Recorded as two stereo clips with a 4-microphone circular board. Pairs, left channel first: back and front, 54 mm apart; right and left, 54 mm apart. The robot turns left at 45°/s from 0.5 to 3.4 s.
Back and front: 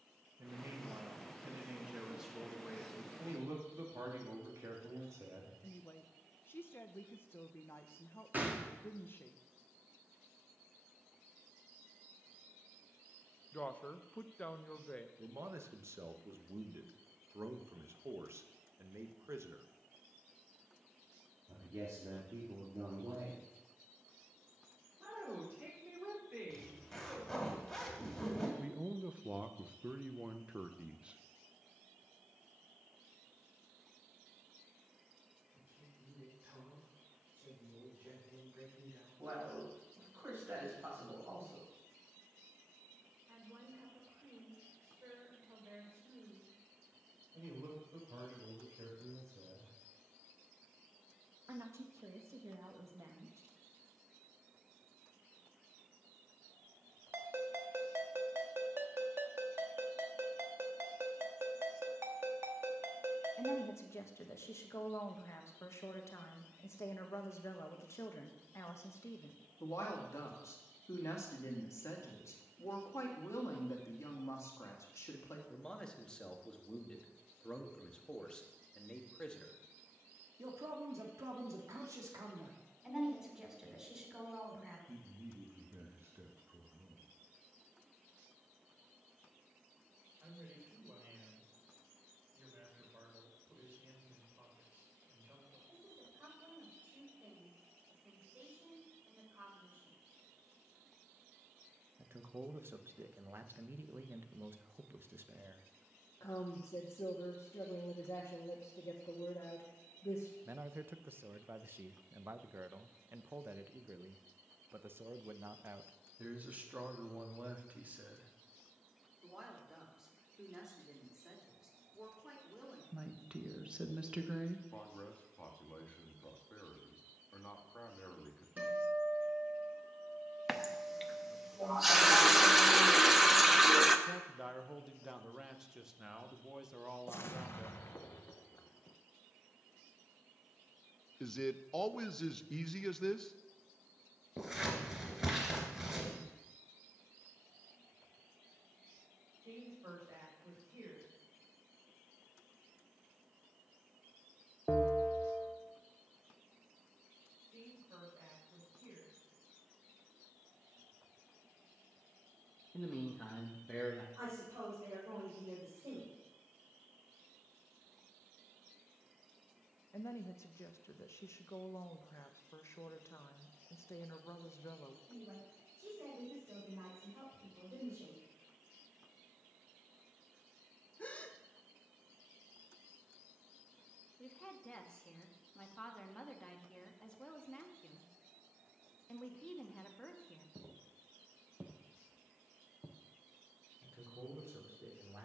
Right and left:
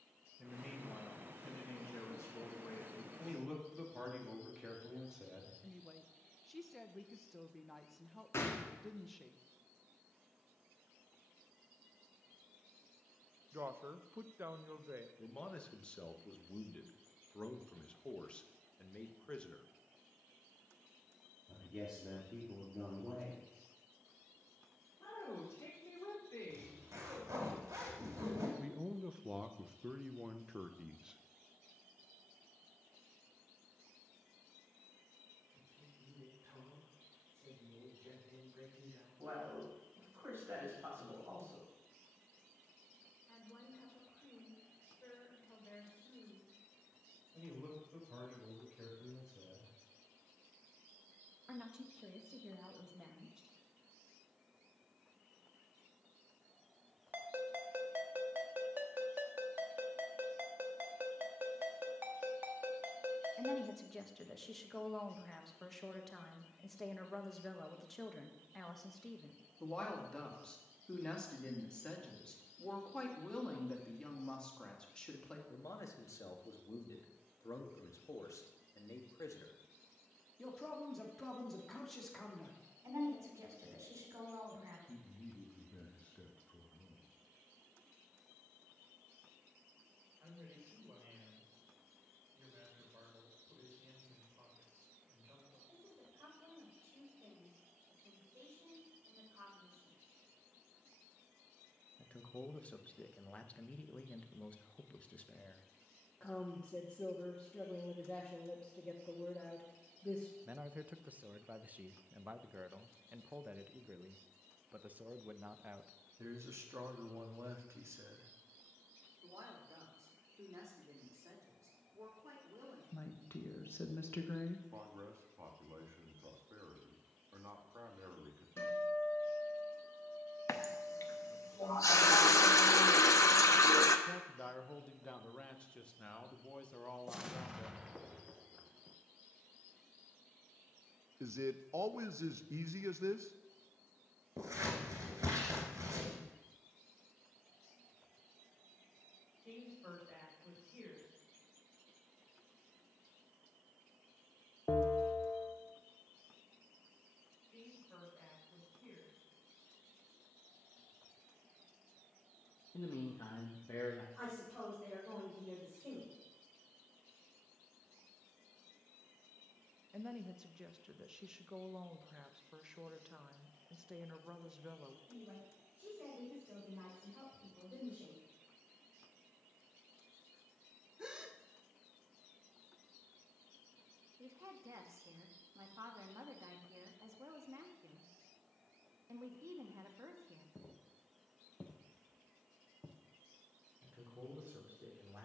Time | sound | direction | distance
0.4 | a man speaking | straight ahead | 1.5 m
3.2 | a man speaking | 20° left | 2.5 m
5.6 | a woman speaking | straight behind | 0.8 m
8.3 | a gunshot | 55° right | 1.7 m
13.5 | a woman speaking | 120° left | 0.6 m
15.2 | a man speaking | 20° right | 0.9 m
21.5 | a man speaking | 10° left | 2.0 m
25.0 | a woman speaking | 55° right | 2.5 m
26.5 | a zipper | 100° left | 2.5 m
28.6 | a man speaking | 35° left | 0.6 m
35.5 | a man speaking | 60° left | 5.5 m
39.2 | a man speaking | 45° left | 4.5 m
43.3 | a woman speaking | 30° right | 3.5 m
47.3 | a man speaking | 15° left | 5 m
51.5 | a woman speaking | 15° left | 1.6 m
57.1 | a ringtone | 40° left | 1.1 m
63.4 | a woman speaking | 175° right | 1.3 m
69.6 | a woman speaking | 165° right | 2.0 m
75.5 | a man speaking | 105° right | 1.4 m
80.4 | a man speaking | 5° right | 1.8 m
82.8 | a woman speaking | 80° left | 3 m
84.9 | a man speaking | 30° right | 1.4 m
90.2 | a man speaking | 50° left | 4 m
95.7 | a woman speaking | 55° left | 4.5 m
102.0 | a man speaking | 30° right | 0.8 m
106.2 | a woman speaking | 170° right | 1.6 m
110.5 | a man speaking | 35° left | 0.6 m
116.2 | a man speaking | 60° left | 1.4 m
119.2 | a woman speaking | 80° left | 2.5 m
122.9 | a woman speaking | 65° right | 1.2 m
124.7 | a man speaking | 115° left | 1.5 m
128.6 | a guitar | 50° right | 4 m
130.5 | a running tap | 85° right | 0.8 m
134.1 | a man speaking | 65° right | 0.8 m
137.1 | an explosion | 165° left | 0.6 m
141.2 | a man speaking | 100° left | 0.5 m
144.4 | scissors | 80° left | 3 m
149.4 | a woman speaking | 10° left | 4.5 m
154.7 | a bell | 115° right | 1.0 m
157.5 | a woman speaking | straight ahead | 5 m
162.7 | a man speaking | 100° right | 1.1 m
164.2 | a woman speaking | 5° left | 4 m
169.9 | a woman speaking | 165° left | 0.8 m
175.1 | a woman speaking | 30° left | 4 m
181.0 | a gasp | 150° left | 0.7 m
184.2 | a woman speaking | 110° left | 1.3 m
190.6 | footsteps | 30° right | 2.5 m
193.8 | a man speaking | 40° left | 3 m